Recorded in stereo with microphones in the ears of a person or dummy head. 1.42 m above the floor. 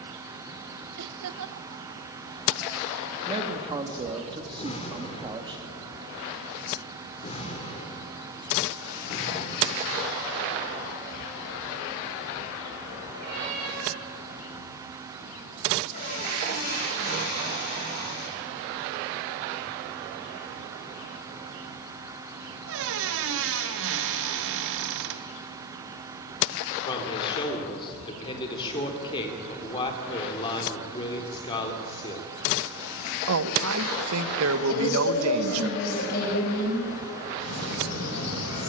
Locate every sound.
1.0 s laughter: 45° right (ahead or behind), 0.7 m; by 4.3 s 15° right (ahead or behind), 4 m
3.3 s a man speaking: 30° right (ahead or behind), 2.5 m
4.6 s an explosion: 25° left (ahead or behind), 3 m
13.2 s a cat meowing: 5° left (ahead or behind), 8.5 m
15.9 s a squeak: 45° left (ahead or behind), 7.5 m
22.7 s a squeak: 70° right (ahead or behind), 1.2 m
26.9 s a man speaking: 30° left (ahead or behind), 3.5 m
33.3 s a man speaking: 80° right, 1.3 m
34.7 s a woman speaking: 55° left (ahead or behind), 7 m
37.4 s a bird: 80° left, 8 m